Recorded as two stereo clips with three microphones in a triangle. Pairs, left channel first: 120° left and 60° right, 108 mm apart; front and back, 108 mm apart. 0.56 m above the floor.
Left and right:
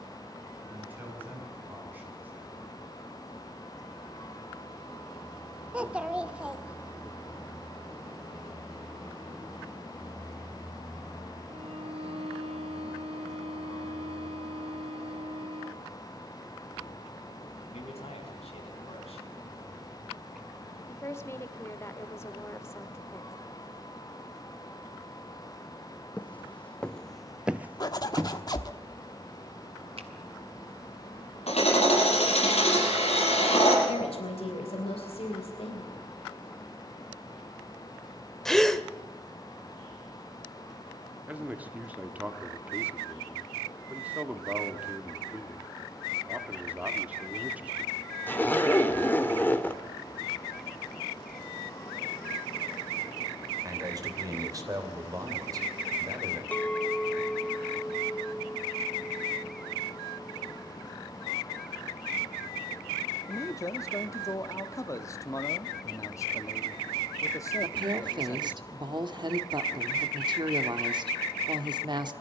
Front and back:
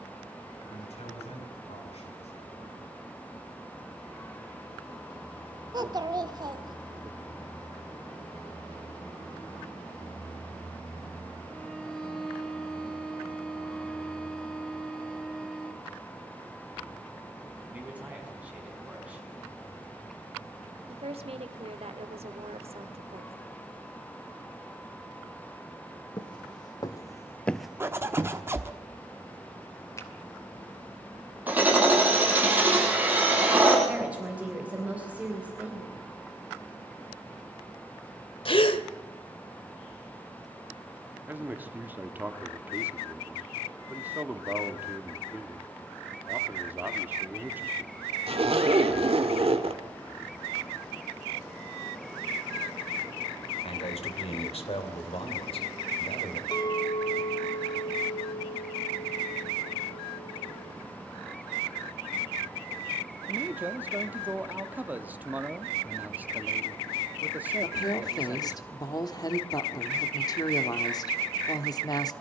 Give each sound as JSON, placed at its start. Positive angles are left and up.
{"t": 0.6, "sound": "a man speaking", "azimuth_deg": 15, "distance_m": 6.5}
{"t": 5.7, "sound": "a child speaking", "azimuth_deg": -135, "distance_m": 1.0}
{"t": 11.5, "sound": "a violin", "azimuth_deg": -85, "distance_m": 1.6}
{"t": 17.7, "sound": "a man speaking", "azimuth_deg": 105, "distance_m": 5.0}
{"t": 20.9, "sound": "a woman speaking", "azimuth_deg": -175, "distance_m": 1.4}
{"t": 26.2, "sound": "footsteps", "azimuth_deg": 45, "distance_m": 1.4}
{"t": 27.8, "sound": "a zipper", "azimuth_deg": 130, "distance_m": 1.1}
{"t": 30.0, "sound": "a finger snap", "azimuth_deg": -60, "distance_m": 2.5}
{"t": 31.5, "sound": "hammering", "azimuth_deg": 105, "distance_m": 7.0}
{"t": 33.8, "sound": "a woman speaking", "azimuth_deg": 105, "distance_m": 3.5}
{"t": 38.5, "sound": "a gasp", "azimuth_deg": 35, "distance_m": 1.1}
{"t": 41.3, "sound": "a man speaking", "azimuth_deg": -120, "distance_m": 1.4}
{"t": 48.3, "sound": "a zipper", "azimuth_deg": -170, "distance_m": 1.2}
{"t": 53.6, "sound": "a man speaking", "azimuth_deg": -10, "distance_m": 3.0}
{"t": 56.5, "sound": "a clink", "azimuth_deg": 45, "distance_m": 1.1}
{"t": 63.3, "sound": "a man speaking", "azimuth_deg": 125, "distance_m": 0.7}
{"t": 67.6, "sound": "a woman speaking", "azimuth_deg": -40, "distance_m": 1.3}